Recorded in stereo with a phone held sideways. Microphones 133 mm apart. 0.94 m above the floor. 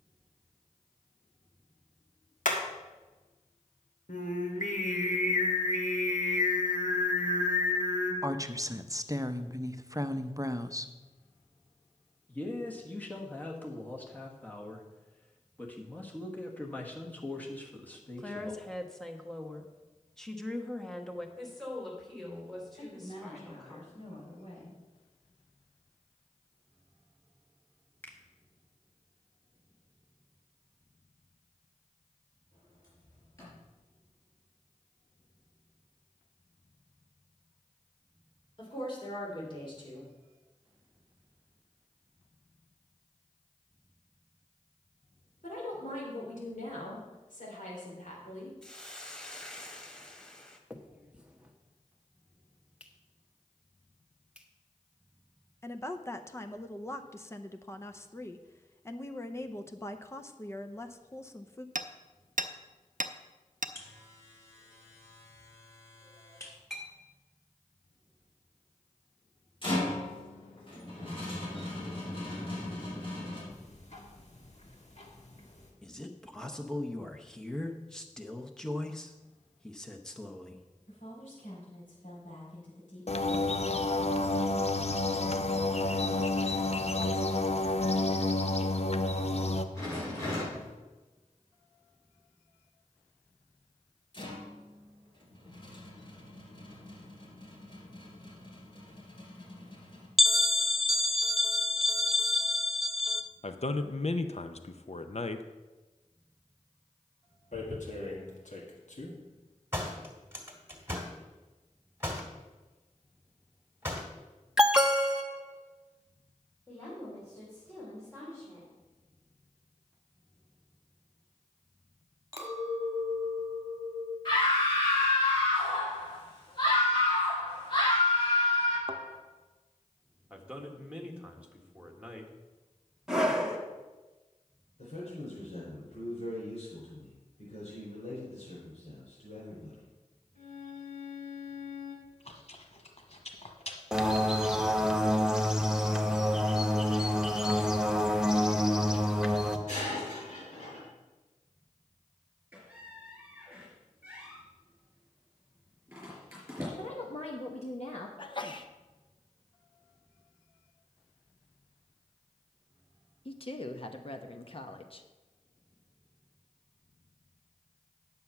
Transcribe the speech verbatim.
Archer sat staring beneath frowning brows. Yes, you shall have the lost half hour, but you must look after my son's horses for the Sphinx. Clara's head sank lower. She drew her hand away. His sole appeal was to the spiritual comfort. No other way. Of course, there are good days too. But I don't mind what we do now, said Hyacinth happily. And about that time, a little luck descended upon us three, and we were enabled to buy costlier and less wholesome food. Is it possible you are here still, Joyce? He said slowly. The father's countenance fell back into the deep... I've done it many times before at night. Puppeteering, take two. The young woman stood still in astonishment. I've done it many times before at night. The Frenchman's resentment proved very useful to me, because he related the circumstance to everybody. But I don't mind what we do now. You too had a brother in college.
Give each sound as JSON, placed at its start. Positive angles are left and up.
{"t": 2.5, "sound": "hammering", "side_deg": 75, "distance_m": 1.6}
{"t": 4.1, "sound": "singing", "side_deg": 75, "distance_m": 1.4}
{"t": 8.2, "sound": "a woman speaking", "side_deg": -25, "distance_m": 0.6}
{"t": 12.3, "sound": "a man speaking", "side_deg": 10, "distance_m": 1.6}
{"t": 18.2, "sound": "a woman speaking", "side_deg": 5, "distance_m": 1.2}
{"t": 21.4, "sound": "a woman speaking", "side_deg": 0, "distance_m": 3.5}
{"t": 22.8, "sound": "a woman speaking", "side_deg": 55, "distance_m": 4.5}
{"t": 28.0, "sound": "a finger snap", "side_deg": 15, "distance_m": 1.2}
{"t": 32.5, "sound": "a sliding door", "side_deg": 25, "distance_m": 5.5}
{"t": 38.6, "sound": "a woman speaking", "side_deg": 35, "distance_m": 3.5}
{"t": 45.4, "sound": "a woman speaking", "side_deg": 75, "distance_m": 3.5}
{"t": 48.6, "sound": "a hiss", "side_deg": 5, "distance_m": 1.1}
{"t": 50.7, "sound": "a finger snap", "side_deg": -10, "distance_m": 1.1}
{"t": 55.6, "sound": "a woman speaking", "side_deg": 20, "distance_m": 0.6}
{"t": 61.8, "sound": "hammering", "side_deg": -80, "distance_m": 0.5}
{"t": 63.8, "sound": "a buzzer", "side_deg": 25, "distance_m": 2.0}
{"t": 66.7, "sound": "a clink", "side_deg": 0, "distance_m": 2.5}
{"t": 69.6, "sound": "a rattle", "side_deg": 40, "distance_m": 3.5}
{"t": 73.5, "sound": "ticking", "side_deg": 55, "distance_m": 1.9}
{"t": 75.8, "sound": "a man speaking", "side_deg": 5, "distance_m": 0.8}
{"t": 80.9, "sound": "a woman speaking", "side_deg": 80, "distance_m": 5.0}
{"t": 83.1, "sound": "a bird", "side_deg": 55, "distance_m": 0.6}
{"t": 89.8, "sound": "a rattle", "side_deg": 25, "distance_m": 6.0}
{"t": 94.1, "sound": "a rattle", "side_deg": 45, "distance_m": 2.5}
{"t": 100.2, "sound": "a bell", "side_deg": 0, "distance_m": 0.5}
{"t": 103.4, "sound": "a man speaking", "side_deg": 55, "distance_m": 0.6}
{"t": 107.5, "sound": "tearing paper", "side_deg": 65, "distance_m": 1.8}
{"t": 109.7, "sound": "a door slam", "side_deg": -20, "distance_m": 1.9}
{"t": 114.6, "sound": "an alarm", "side_deg": -5, "distance_m": 1.1}
{"t": 116.7, "sound": "a woman speaking", "side_deg": 20, "distance_m": 3.5}
{"t": 122.3, "sound": "a clink", "side_deg": -25, "distance_m": 1.7}
{"t": 124.2, "sound": "a scream", "side_deg": 35, "distance_m": 4.0}
{"t": 128.9, "sound": "a thud", "side_deg": -45, "distance_m": 0.6}
{"t": 130.3, "sound": "a man speaking", "side_deg": -10, "distance_m": 1.5}
{"t": 133.1, "sound": "a scream", "side_deg": -5, "distance_m": 1.3}
{"t": 134.8, "sound": "a man speaking", "side_deg": 60, "distance_m": 4.0}
{"t": 140.3, "sound": "a violin", "side_deg": 70, "distance_m": 4.5}
{"t": 142.0, "sound": "chewing", "side_deg": 55, "distance_m": 1.2}
{"t": 143.9, "sound": "a bird", "side_deg": -5, "distance_m": 0.8}
{"t": 149.7, "sound": "breaking glass", "side_deg": 65, "distance_m": 5.5}
{"t": 152.5, "sound": "a squeak", "side_deg": -10, "distance_m": 4.0}
{"t": 156.8, "sound": "a woman speaking", "side_deg": 55, "distance_m": 1.0}
{"t": 158.2, "sound": "a sneeze", "side_deg": 40, "distance_m": 0.9}
{"t": 163.2, "sound": "a woman speaking", "side_deg": 45, "distance_m": 0.9}